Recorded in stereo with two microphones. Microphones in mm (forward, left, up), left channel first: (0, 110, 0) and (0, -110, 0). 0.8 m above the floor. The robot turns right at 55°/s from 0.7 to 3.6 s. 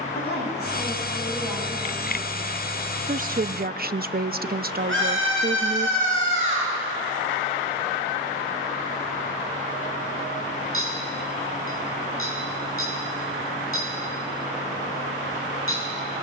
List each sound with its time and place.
0.1 s a woman speaking: 130° left, 7 m; by 2.2 s 145° right, 7 m
3.1 s a woman speaking: 35° right (ahead or behind), 0.6 m; by 5.9 s 45° right (ahead or behind), 0.6 m
4.9 s a scream: 60° right (ahead or behind), 9.5 m
10.7 s a clink: 75° right (ahead or behind), 7 m